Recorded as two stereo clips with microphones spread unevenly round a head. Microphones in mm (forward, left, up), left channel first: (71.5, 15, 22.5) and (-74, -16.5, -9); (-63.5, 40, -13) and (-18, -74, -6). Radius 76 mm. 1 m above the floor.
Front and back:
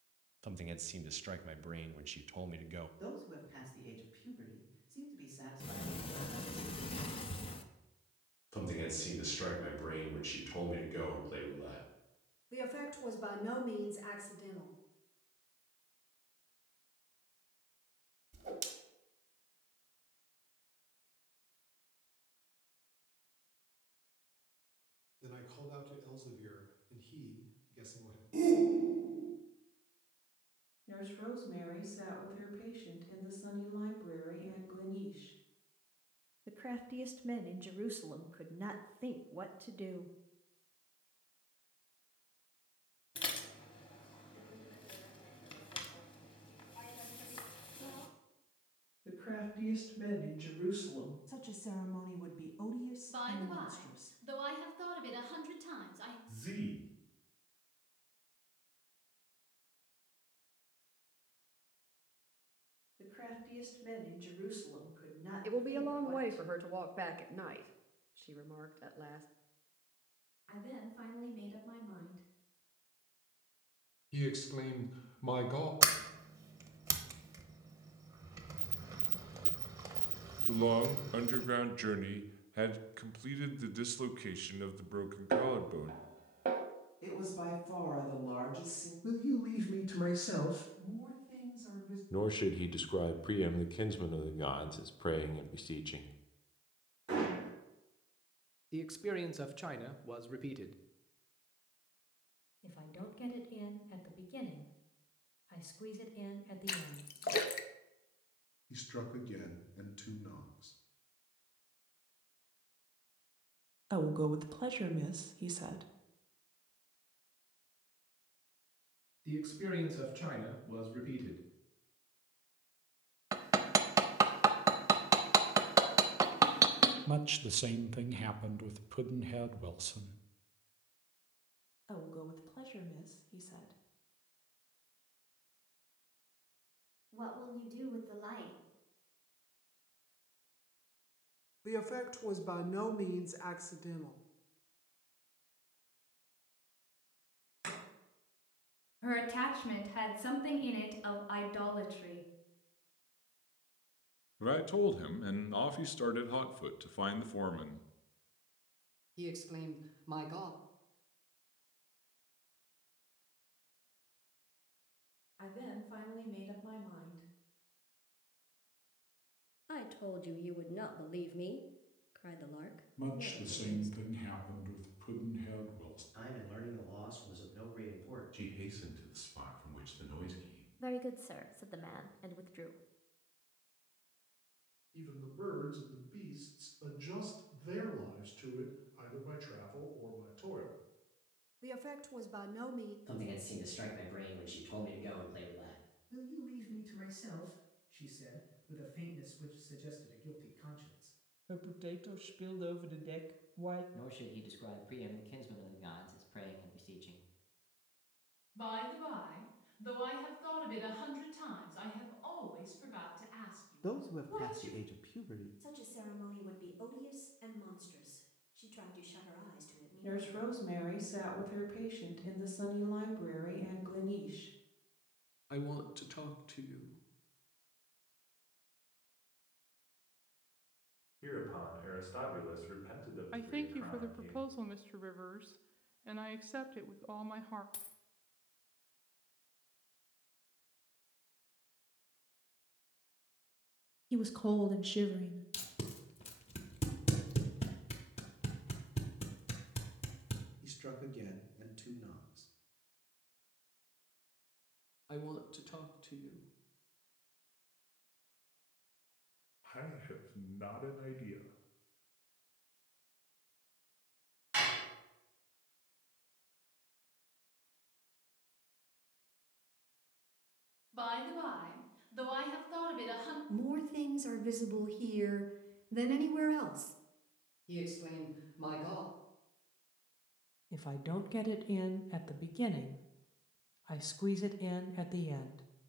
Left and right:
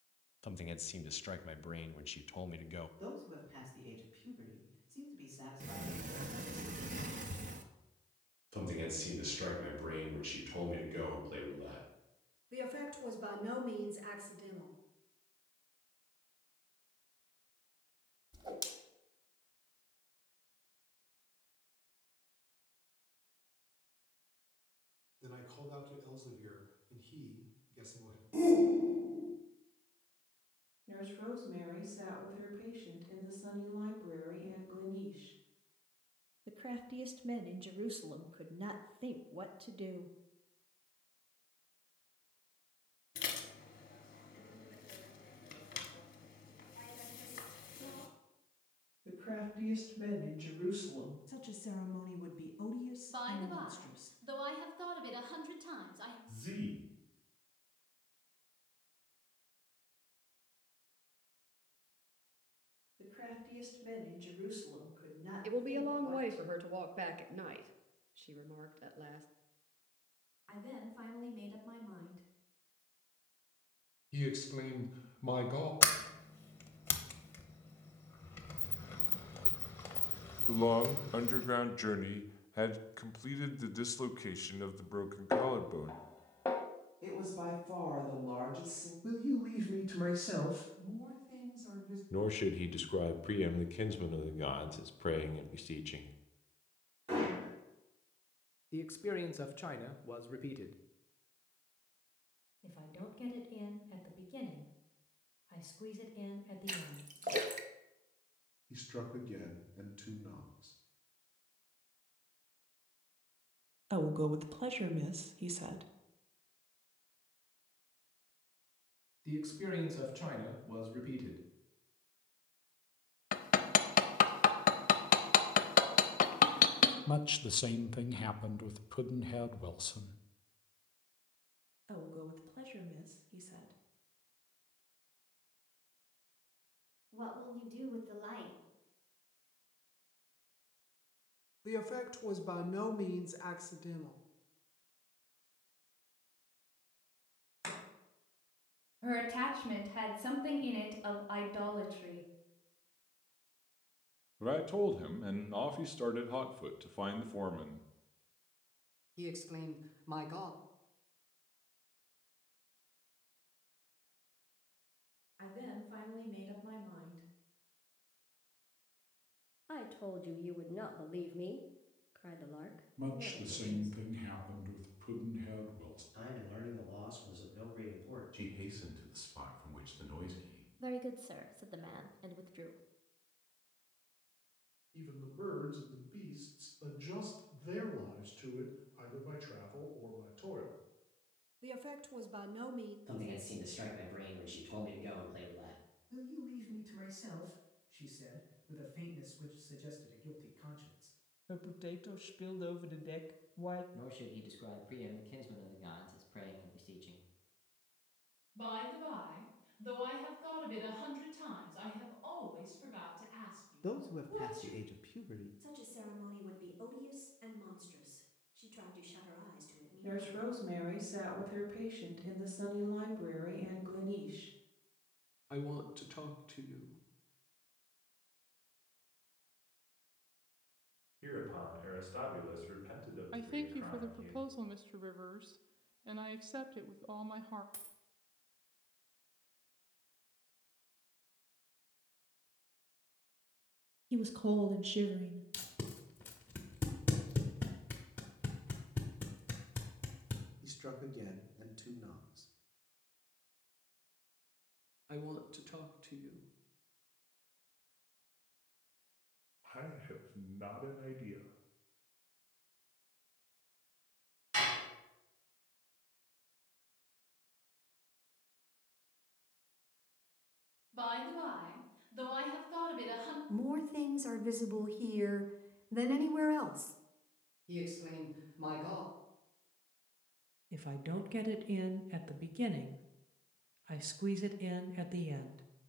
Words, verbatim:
Something had seemed to strike my brain when she told me to go. Those who have passed the age of puberty seem to be satisfied with their adolescent years. Something had seemed to strike my brain when she told me to go and play roulette. The effect was by no means accidental. Then I called out to Elzevir, and he, guessing what Nurse Rosemary sat with her patient in the sunny library at Gleneesh. The craftiest men in Jerusalem could not think what to do. The craftiest men in Jerusalem. Such a ceremony would be odious by and monstrous. Though I have thought of it a hundred times, I... Z. The craftiest men in Jerusalem could not... It will be a long way for her to walk back at night, she remarked at last. I then finally made up my mind. He exclaimed, "My God!" The long underground journey had completed the dislocation of the broken collarbone. It was by far the largest... Will you leave me to myself? More things are visible. Nor should he describe Priam, the kinsman of the gods, as praying and beseeching. The experience of China was repeated. If I don't get it in at the beginning, I squeeze it in at the end. He struck again, and two knocks. I will go with pleasure, miss, he said. The experience of China was repeated. Much the same thing happened with Pudd'nhead Wilson. I will go with pleasure, miss, he said. What will you do with the light? The effect was by no means accidental. Her attachment had something in it of idolatry. Rat told him, and off he started hotfoot to find the foreman. He exclaimed, "My God!" I then finally made up my mind. I told you you would not believe me, cried the lark. Much the same thing happened with Pudd'nhead Wilson. Time in learning the loss was of no great importance. She hastened to the spot from which the noise came. Very good, sir, said the man, and withdrew. Even the birds and the beasts adjust their lives to it, either by travel or by toil. The effect was by no means... Something had seemed to strike my brain when she told me to go and play roulette. Will you leave me to myself? She said, with a faintness which suggested a guilty conscience. A potato spilled over the deck. Why? Nor should he describe Priam, the kinsman of the gods, as praying and beseeching. By the by, though I have thought of it a hundred times, I have always forgot to ask you. Those who have passed the age of puberty... Such a ceremony would be odious and monstrous. She tried to shut her eyes to it. Nurse Rosemary sat with her patient in the sunny library at Gleneesh. I want to talk to you. Hereupon Aristobulus repented of his I thank you for the proposal, Mister Rivers, and I accept it with all my heart. He was cold and shivering. He struck again, and two knocks. I want to talk to you. I have not an idea. By the by, though I have thought of it a hundred... More things are visible here than anywhere else. He exclaimed, "My God!" If I don't get it in at the beginning, I squeeze it in at the end.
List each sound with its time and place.
0.4 s a man speaking: 150° left, 0.6 m
3.0 s a man speaking: 100° right, 4 m
5.6 s a sliding door: 40° right, 0.6 m
8.5 s a man speaking: 65° right, 2.5 m
12.5 s a woman speaking: 60° right, 2 m
18.3 s a whoosh: 120° right, 1.5 m
25.2 s a man speaking: 115° right, 2.5 m
28.3 s a shout: 145° right, 1.2 m
30.9 s a woman speaking: 20° right, 3 m
36.5 s a woman speaking: 105° right, 0.7 m
43.1 s dishes clattering: 70° left, 1.1 m
49.0 s a woman speaking: 85° right, 4 m
51.3 s a woman speaking: 85° left, 0.8 m
53.1 s a woman speaking: 120° right, 1.5 m
56.3 s a man speaking: 80° right, 4 m
63.0 s a woman speaking: 90° right, 3 m
65.4 s a woman speaking: 95° right, 0.9 m
70.5 s a woman speaking: 135° right, 4 m
74.1 s a man speaking: 65° left, 0.9 m
75.8 s a sliding door: 165° left, 0.8 m
80.5 s a man speaking: 175° left, 0.7 m
85.3 s a snare drum: straight behind, 0.8 m
87.0 s a woman speaking: 10° right, 2 m
89.0 s a man speaking: 25° left, 1.2 m
90.8 s a woman speaking: 85° right, 5 m
92.1 s a man speaking: 80° left, 0.6 m
97.1 s hammering: 105° right, 5 m
98.7 s a man speaking: 140° left, 0.6 m
102.6 s a woman speaking: 45° left, 1.5 m
106.7 s a splash: 20° right, 0.7 m
108.7 s a man speaking: 15° left, 1.3 m
113.9 s a woman speaking: 110° right, 0.7 m
119.2 s a man speaking: 130° right, 4 m
123.3 s hammering: 125° left, 0.5 m
127.1 s a man speaking: 160° left, 0.6 m
131.9 s a woman speaking: 55° right, 1.1 m
137.1 s a woman speaking: 100° right, 1.9 m
141.7 s a woman speaking: 90° left, 0.8 m
147.6 s chopping: 130° right, 3 m
149.0 s a woman speaking: straight ahead, 1.9 m
154.4 s a man speaking: 20° left, 0.5 m
159.2 s a man speaking: 130° right, 1.1 m
165.4 s a woman speaking: 45° right, 3.5 m
169.7 s a woman speaking: 40° left, 0.7 m
173.0 s a man speaking: 30° right, 1.8 m
176.1 s a man speaking: 70° right, 4 m
178.3 s a man speaking: 120° right, 3.5 m
180.8 s a woman speaking: 70° right, 0.7 m
184.9 s a man speaking: 110° right, 4 m
191.6 s a woman speaking: 110° right, 0.8 m
193.1 s a man speaking: 25° right, 1.7 m
196.1 s a man speaking: 130° right, 4 m
201.5 s a woman speaking: 165° left, 0.7 m
203.9 s a man speaking: 65° left, 1.5 m
208.6 s a woman speaking: 15° right, 3.5 m
213.8 s a man speaking: 80° left, 0.5 m
215.6 s a woman speaking: 30° right, 2.5 m
220.0 s a woman speaking: 30° right, 2.5 m
225.5 s a woman speaking: 30° left, 1.0 m
231.2 s a man speaking: 60° right, 3 m
233.3 s a woman speaking: 105° right, 0.5 m
237.7 s a dropped coin: 10° right, 0.6 m
244.1 s a woman speaking: 85° right, 0.7 m
245.5 s tape being pulled: 35° left, 0.9 m
250.6 s a man speaking: 125° right, 1.3 m
255.1 s a woman speaking: 50° right, 1.2 m
259.6 s a man speaking: 25° right, 0.8 m
264.5 s dishes clattering: 90° right, 5 m
270.9 s a woman speaking: 80° right, 3.5 m
273.5 s a woman speaking: 140° right, 1.2 m
277.7 s a man speaking: 30° right, 3 m
280.7 s a woman speaking: 60° right, 0.8 m